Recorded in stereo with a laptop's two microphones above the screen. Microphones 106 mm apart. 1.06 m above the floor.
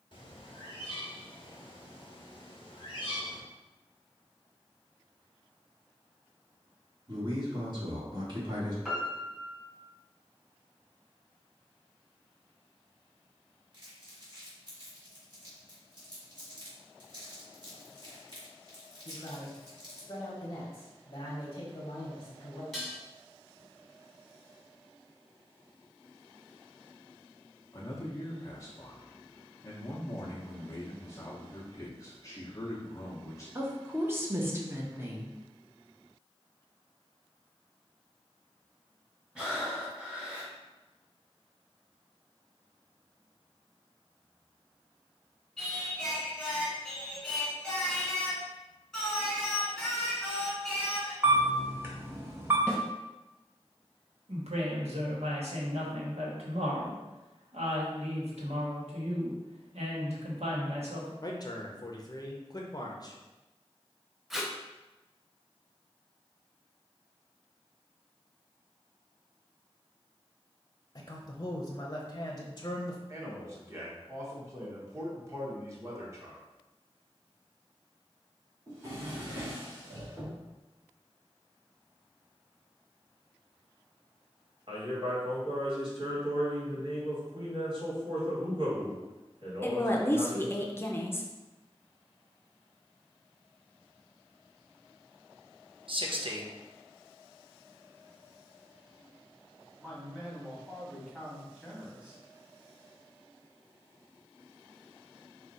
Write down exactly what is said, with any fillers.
Louise Boswell occupied his... He's right. Spread out the nets, that I may take the lioness and her work. Another year passed by, and one morning when Raven was out with her pigs, she heard a groan which... Of course, Mister Redmayne. Pray observe I say nothing about tomorrow. I leave tomorrow to you, and confine myself... Right turn, forty-three. Quick march. I got the hose in my left hand and turned the... Animals, again, often play an important part in these weather charts. I hereby conquer as his territory in the name of Queen and so forth of Hoogaboom. It will at least be eight guineas. Sixteen. My men will hardly count generous.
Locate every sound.
0.1 s a bird: 50° left (ahead or behind), 0.8 m
7.1 s a man speaking: 45° right (ahead or behind), 1.9 m
8.8 s a piano: centre (ahead or behind), 1.9 m
13.7 s crumpling: 45° right (ahead or behind), 2 m
19.1 s a man speaking: 45° left (ahead or behind), 1.1 m
22.7 s dishes clattering: centre (ahead or behind), 1.7 m
27.7 s a man speaking: 30° left (ahead or behind), 0.7 m
33.5 s a woman speaking: 25° right (ahead or behind), 1.1 m
39.4 s breathing: 10° right (ahead or behind), 1.7 m
45.6 s singing: centre (ahead or behind), 1.8 m
51.2 s a camera shutter: 20° right (ahead or behind), 1.3 m
52.7 s a snare drum: 10° left (ahead or behind), 1.3 m
54.3 s a woman speaking: 80° right, 1.3 m
61.2 s a man speaking: 40° left (ahead or behind), 0.7 m
64.3 s tape being pulled: centre (ahead or behind), 0.5 m
71.0 s a man speaking: 35° left (ahead or behind), 0.8 m
73.1 s a man speaking: 25° right (ahead or behind), 1.0 m
78.7 s a drawer: 30° right (ahead or behind), 2.0 m
84.7 s a man speaking: 50° right (ahead or behind), 2.0 m
89.6 s a woman speaking: 20° left (ahead or behind), 0.7 m
95.9 s a man speaking: 55° right (ahead or behind), 0.7 m
99.8 s a man speaking: 10° right (ahead or behind), 2 m